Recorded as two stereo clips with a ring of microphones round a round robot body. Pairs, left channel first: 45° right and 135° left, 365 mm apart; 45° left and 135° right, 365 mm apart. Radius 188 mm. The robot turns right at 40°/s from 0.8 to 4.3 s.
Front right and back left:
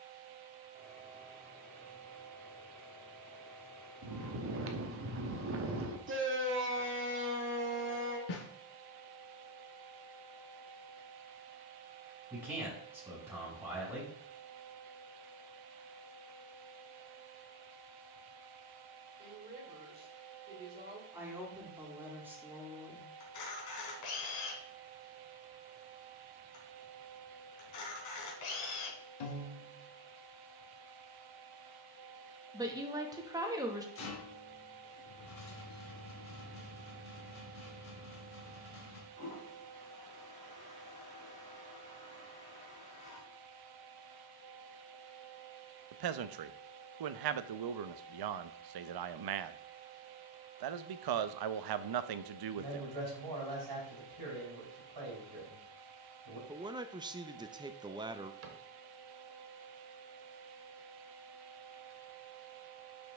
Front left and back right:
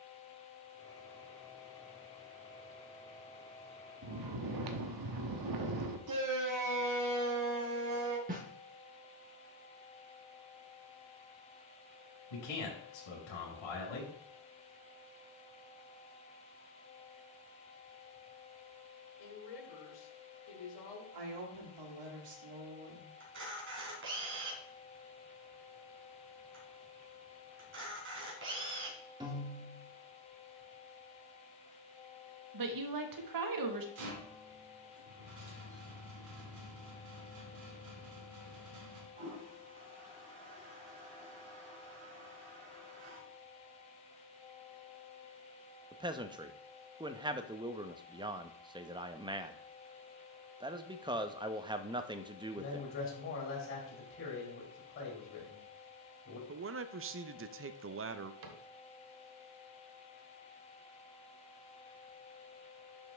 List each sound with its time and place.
4.0 s snoring: straight behind, 1.0 m; by 6.0 s 170° right, 1.0 m
6.1 s a shout: 170° right, 2 m
8.3 s a snare drum: 65° right, 3.5 m
12.3 s a man speaking: 50° left, 5 m
19.2 s a woman speaking: 70° left, 3.5 m
21.1 s a woman speaking: 140° right, 2.5 m
23.2 s a camera shutter: 75° right, 3 m
29.2 s a piano: 55° right, 1.4 m
32.5 s a woman speaking: 145° right, 1.5 m
34.0 s a rattle: 90° right, 2.5 m
39.2 s a toilet flushing: 115° right, 3.5 m
45.9 s a man speaking: 150° left, 0.7 m
52.6 s a man speaking: 100° left, 5.5 m
56.5 s a man speaking: 155° right, 0.6 m
58.4 s a cupboard door: 170° right, 1.3 m